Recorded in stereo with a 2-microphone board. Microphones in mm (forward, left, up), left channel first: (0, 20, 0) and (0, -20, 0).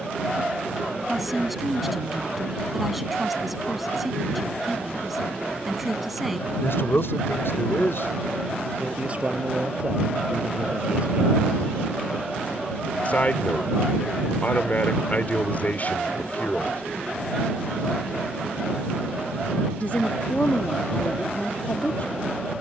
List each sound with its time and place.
1.0 s a woman speaking: 5° right (ahead or behind)
6.6 s a man speaking: 65° left (ahead or behind)
8.8 s a man speaking: 30° right (ahead or behind)
13.1 s a man speaking: 40° left (ahead or behind)
19.8 s a woman speaking: 45° left (ahead or behind)